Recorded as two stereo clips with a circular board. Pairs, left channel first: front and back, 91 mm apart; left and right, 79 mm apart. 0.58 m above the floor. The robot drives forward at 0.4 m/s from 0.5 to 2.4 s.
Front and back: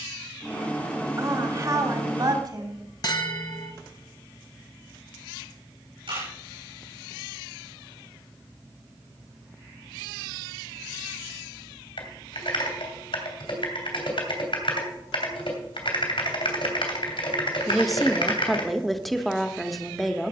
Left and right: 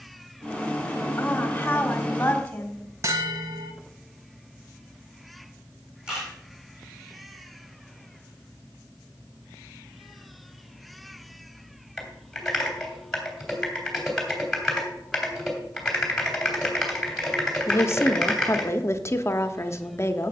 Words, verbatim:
Ah, how I loved him. As you've seen there, Huntley lived too far off from his lumbago,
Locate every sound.
1.2 s a woman speaking: 145° left, 1.6 m; by 2.8 s 155° left, 2.0 m
3.0 s a bell: 40° right, 1.1 m
6.1 s a camera shutter: 170° right, 6.5 m
12.0 s typing on a keyboard: straight ahead, 3 m
17.7 s a woman speaking: 90° left, 0.8 m